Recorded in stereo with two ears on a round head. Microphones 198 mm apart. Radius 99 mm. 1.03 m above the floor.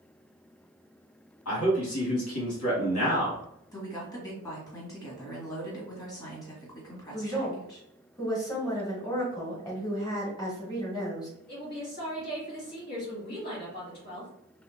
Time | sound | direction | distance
1.4 | a man speaking | 75° left (ahead or behind) | 1.9 m
3.7 | a woman speaking | 20° left (ahead or behind) | 1.7 m
7.1 | a woman speaking | 20° left (ahead or behind) | 1.9 m
11.5 | a woman speaking | 45° left (ahead or behind) | 1.7 m